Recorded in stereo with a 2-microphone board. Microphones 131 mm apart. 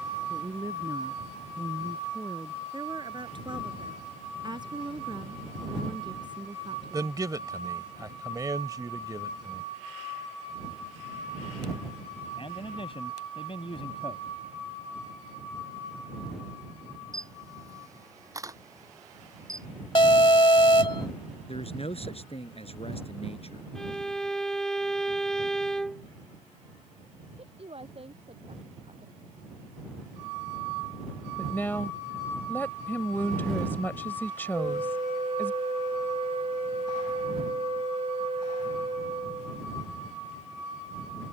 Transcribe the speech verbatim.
but we lived not. When we toiled, there were about twelve of them. As for the little bread, no one gave a single thought to it. Then give it to me. I command you to give it to me. And in addition, they've been using coke. There is no such thing as rest in nature. You, I think, said But now, let him wound her as much as he chose. As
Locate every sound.
0.3 s a woman speaking: 25° right (ahead or behind)
2.7 s a woman speaking: 35° right (ahead or behind)
4.4 s a woman speaking: 35° right (ahead or behind)
6.9 s a man speaking: 30° right (ahead or behind)
12.4 s a man speaking: 45° left (ahead or behind)
17.1 s a camera shutter: 25° right (ahead or behind)
19.9 s an alarm: 40° left (ahead or behind)
21.5 s a man speaking: 50° left (ahead or behind)
23.8 s a violin: 5° left (ahead or behind)
27.4 s a woman speaking: 45° right (ahead or behind)
31.4 s a woman speaking: 15° left (ahead or behind)
34.5 s a flute: 50° right (ahead or behind)